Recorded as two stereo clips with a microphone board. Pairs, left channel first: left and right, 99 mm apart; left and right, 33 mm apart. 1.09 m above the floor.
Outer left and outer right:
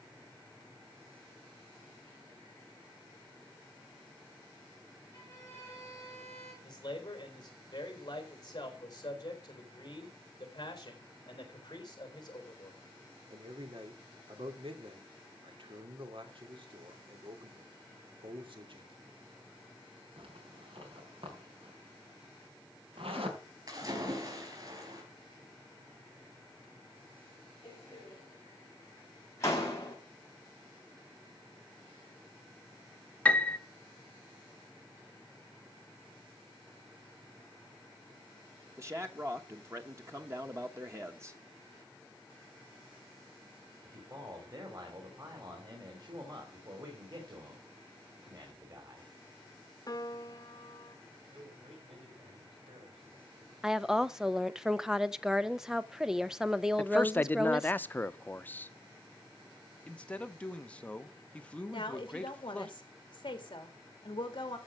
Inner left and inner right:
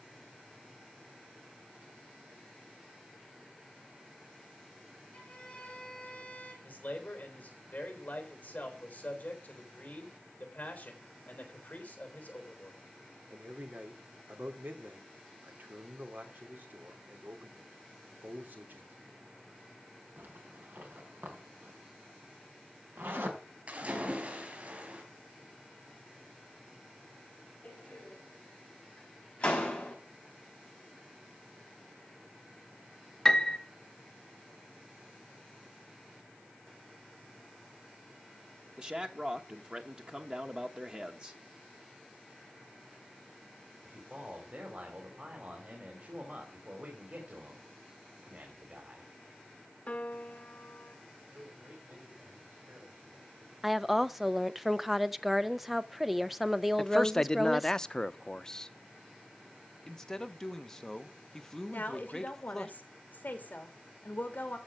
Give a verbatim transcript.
His labor in his very life itself was subject to the greed, the passion, and the caprice of his overlord. And every night, about midnight, I turned the latch of his door and opened it, always so gently. The shack rocked and threatened to come down about their heads. If he falls, they're liable to pile on him and chew him up before we can get to him, commanded the guy. I have also learnt from Cottage Gardens how pretty are some of the old roses. At first I did not ask her, of course. Instead of doing so, he flew now, into a great flutter. Now, if you don't want us, say so, and we'll go on.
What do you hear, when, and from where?
5.1 s a violin: 30° left (ahead or behind), 6.5 m
6.6 s a man speaking: 45° left (ahead or behind), 4 m
13.3 s a man speaking: 65° right (ahead or behind), 3 m
20.2 s a zipper: 80° right, 3.5 m
23.7 s a splash: 40° right (ahead or behind), 4.5 m
27.6 s a door slam: 30° left (ahead or behind), 5.5 m
33.2 s a piano: 15° left (ahead or behind), 0.8 m
38.8 s a man speaking: 30° right (ahead or behind), 1.0 m
43.8 s a man speaking: 45° right (ahead or behind), 3 m
49.9 s a piano: 40° left (ahead or behind), 0.9 m
51.3 s a man speaking: 80° right, 6.5 m
53.6 s a woman speaking: 5° right (ahead or behind), 0.6 m
56.8 s a man speaking: 20° left (ahead or behind), 0.6 m
59.9 s a man speaking: 15° left (ahead or behind), 1.1 m
61.7 s a woman speaking: 55° left (ahead or behind), 2 m